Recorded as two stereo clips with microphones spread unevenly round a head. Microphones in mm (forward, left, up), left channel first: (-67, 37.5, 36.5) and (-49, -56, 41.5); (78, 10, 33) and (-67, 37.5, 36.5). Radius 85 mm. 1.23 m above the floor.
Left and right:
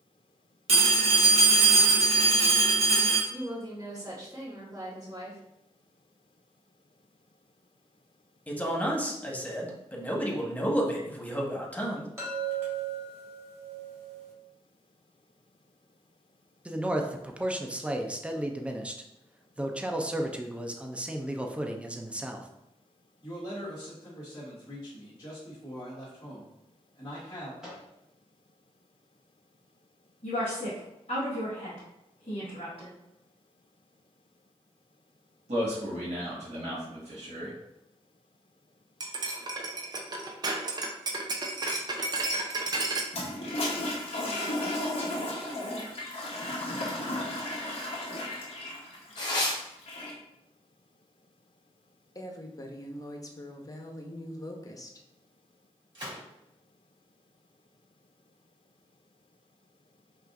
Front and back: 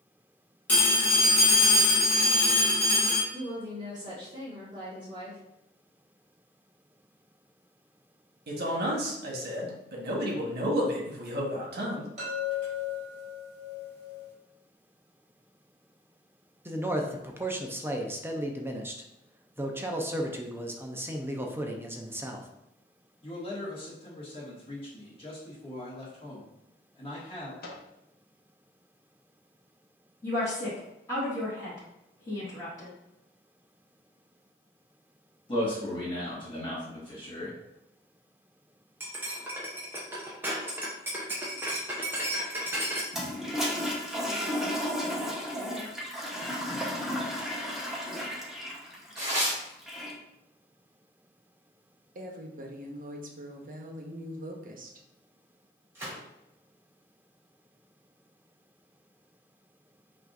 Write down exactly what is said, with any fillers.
"You will do no such thing," replied his wife. "It's on us," I said, "but nobody will know of it if we hold our tongue." To the north, the proportion of slaves steadily diminished, though chattel servitude was on the same legal footing as in the south. Your letter of September seventh reached me just before I left home, and I have... "You are sick, out of your head," he interrupted. Close were we now to the mouth of the fishery. Everybody in Lloydsboro Valley knew Locust.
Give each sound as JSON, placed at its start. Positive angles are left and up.
{"t": 0.7, "sound": "a phone ringing", "azimuth_deg": -95, "distance_m": 1.4}
{"t": 3.3, "sound": "a woman speaking", "azimuth_deg": -130, "distance_m": 1.3}
{"t": 8.5, "sound": "a man speaking", "azimuth_deg": 175, "distance_m": 1.1}
{"t": 12.2, "sound": "a chime", "azimuth_deg": -145, "distance_m": 2.0}
{"t": 16.6, "sound": "a man speaking", "azimuth_deg": -140, "distance_m": 0.5}
{"t": 23.2, "sound": "a man speaking", "azimuth_deg": 40, "distance_m": 1.7}
{"t": 27.6, "sound": "a microwave", "azimuth_deg": 5, "distance_m": 0.9}
{"t": 30.2, "sound": "a woman speaking", "azimuth_deg": 55, "distance_m": 1.6}
{"t": 35.5, "sound": "a man speaking", "azimuth_deg": -70, "distance_m": 1.4}
{"t": 39.0, "sound": "cutlery clinking", "azimuth_deg": -115, "distance_m": 0.6}
{"t": 43.1, "sound": "a toilet flushing", "azimuth_deg": 80, "distance_m": 1.0}
{"t": 49.2, "sound": "tearing paper", "azimuth_deg": 110, "distance_m": 1.1}
{"t": 52.1, "sound": "a woman speaking", "azimuth_deg": 150, "distance_m": 0.8}
{"t": 56.0, "sound": "a gunshot", "azimuth_deg": -115, "distance_m": 1.9}